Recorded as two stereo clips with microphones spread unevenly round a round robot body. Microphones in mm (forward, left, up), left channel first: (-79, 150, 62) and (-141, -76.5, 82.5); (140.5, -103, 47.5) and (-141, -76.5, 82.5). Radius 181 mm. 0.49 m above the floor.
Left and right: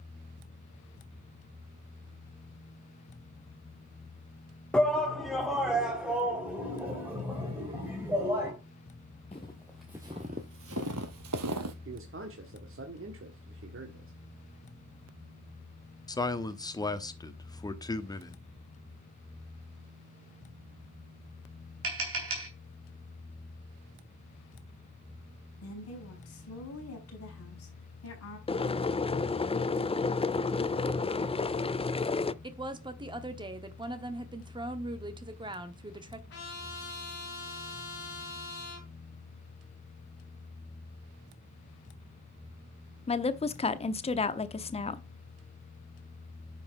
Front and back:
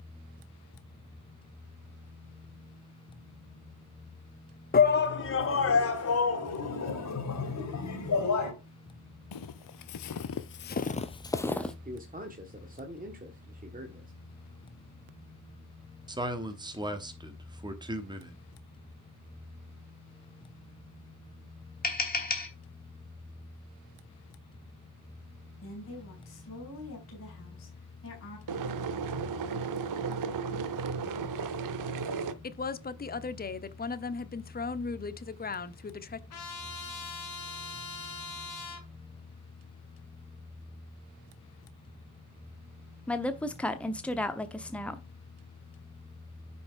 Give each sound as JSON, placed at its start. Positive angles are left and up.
{"t": 4.7, "sound": "a shout", "azimuth_deg": 0, "distance_m": 1.2}
{"t": 9.3, "sound": "footsteps", "azimuth_deg": 0, "distance_m": 0.9}
{"t": 11.8, "sound": "a man speaking", "azimuth_deg": -125, "distance_m": 1.5}
{"t": 16.1, "sound": "a man speaking", "azimuth_deg": 105, "distance_m": 1.2}
{"t": 21.8, "sound": "tapping", "azimuth_deg": -65, "distance_m": 3.5}
{"t": 25.6, "sound": "a woman speaking", "azimuth_deg": 45, "distance_m": 5.0}
{"t": 28.5, "sound": "boiling", "azimuth_deg": 145, "distance_m": 0.7}
{"t": 32.4, "sound": "a woman speaking", "azimuth_deg": -35, "distance_m": 0.9}
{"t": 36.3, "sound": "a trumpet", "azimuth_deg": 20, "distance_m": 4.5}
{"t": 43.1, "sound": "a woman speaking", "azimuth_deg": 60, "distance_m": 0.7}